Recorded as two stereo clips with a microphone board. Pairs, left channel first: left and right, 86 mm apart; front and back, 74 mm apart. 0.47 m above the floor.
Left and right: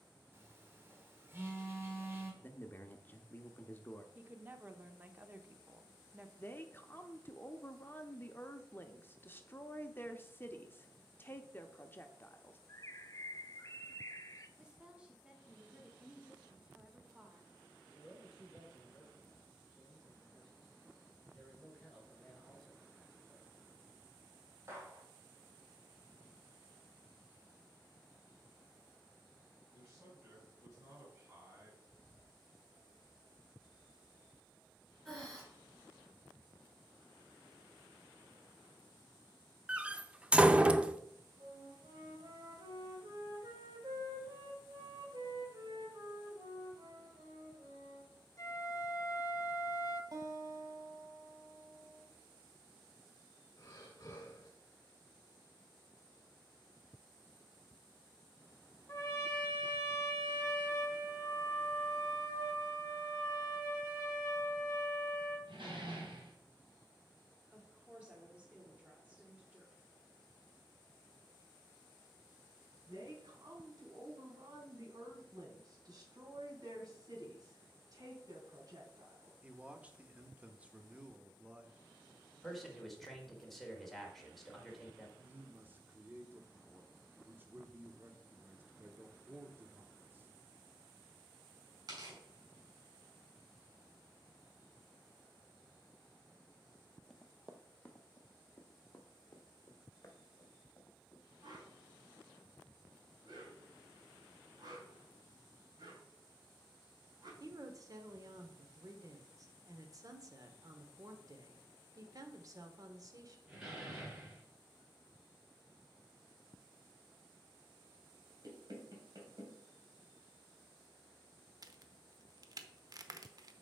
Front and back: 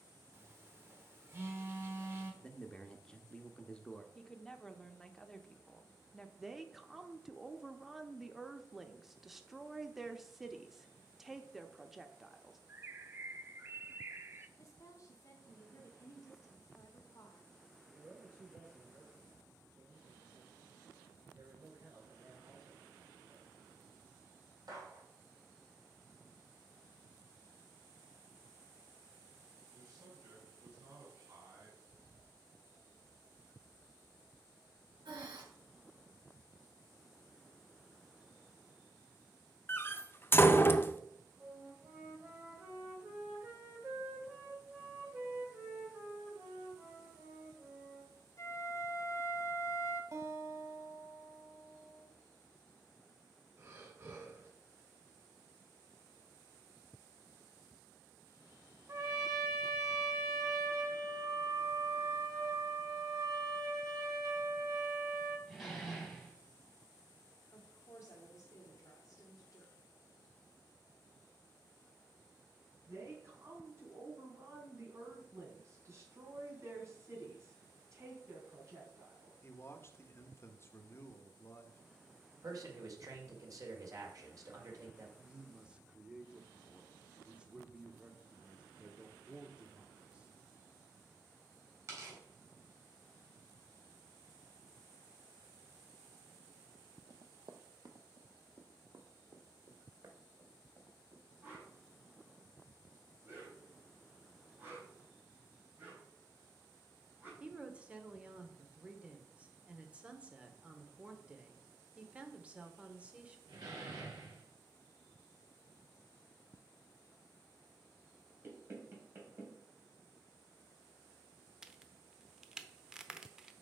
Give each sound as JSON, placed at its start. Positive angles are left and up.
{"t": 0.3, "sound": "a phone buzzing", "azimuth_deg": -140, "distance_m": 1.4}
{"t": 2.4, "sound": "a man speaking", "azimuth_deg": 60, "distance_m": 0.7}
{"t": 4.2, "sound": "a woman speaking", "azimuth_deg": -75, "distance_m": 0.8}
{"t": 6.4, "sound": "a woman speaking", "azimuth_deg": 95, "distance_m": 0.7}
{"t": 12.7, "sound": "a bird", "azimuth_deg": 130, "distance_m": 0.5}
{"t": 14.6, "sound": "a woman speaking", "azimuth_deg": -20, "distance_m": 1.4}
{"t": 17.9, "sound": "a man speaking", "azimuth_deg": 180, "distance_m": 3.5}
{"t": 24.7, "sound": "a gunshot", "azimuth_deg": -150, "distance_m": 3.5}
{"t": 29.7, "sound": "a man speaking", "azimuth_deg": -160, "distance_m": 4.0}
{"t": 31.9, "sound": "a bird", "azimuth_deg": -150, "distance_m": 4.0}
{"t": 35.0, "sound": "breathing", "azimuth_deg": 175, "distance_m": 2.5}
{"t": 39.7, "sound": "a door slam", "azimuth_deg": -25, "distance_m": 0.5}
{"t": 41.4, "sound": "a flute", "azimuth_deg": -120, "distance_m": 2.0}
{"t": 48.4, "sound": "a flute", "azimuth_deg": 45, "distance_m": 0.9}
{"t": 50.1, "sound": "a guitar", "azimuth_deg": -130, "distance_m": 1.3}
{"t": 53.6, "sound": "breathing", "azimuth_deg": 135, "distance_m": 2.5}
{"t": 58.9, "sound": "a trumpet", "azimuth_deg": 145, "distance_m": 1.5}
{"t": 65.5, "sound": "a door slam", "azimuth_deg": -90, "distance_m": 2.5}
{"t": 67.5, "sound": "a woman speaking", "azimuth_deg": -20, "distance_m": 1.7}
{"t": 72.9, "sound": "a woman speaking", "azimuth_deg": -130, "distance_m": 3.5}
{"t": 79.4, "sound": "a man speaking", "azimuth_deg": -25, "distance_m": 0.9}
{"t": 82.3, "sound": "a man speaking", "azimuth_deg": 175, "distance_m": 1.9}
{"t": 85.2, "sound": "a man speaking", "azimuth_deg": -120, "distance_m": 0.7}
{"t": 91.9, "sound": "tearing paper", "azimuth_deg": -130, "distance_m": 4.0}
{"t": 97.1, "sound": "running footsteps", "azimuth_deg": 180, "distance_m": 0.7}
{"t": 101.4, "sound": "a whoosh", "azimuth_deg": -125, "distance_m": 3.5}
{"t": 107.4, "sound": "a woman speaking", "azimuth_deg": -110, "distance_m": 1.1}
{"t": 113.5, "sound": "a door slam", "azimuth_deg": -175, "distance_m": 5.0}
{"t": 118.4, "sound": "knocking", "azimuth_deg": -125, "distance_m": 2.5}
{"t": 121.6, "sound": "a crack", "azimuth_deg": -100, "distance_m": 0.7}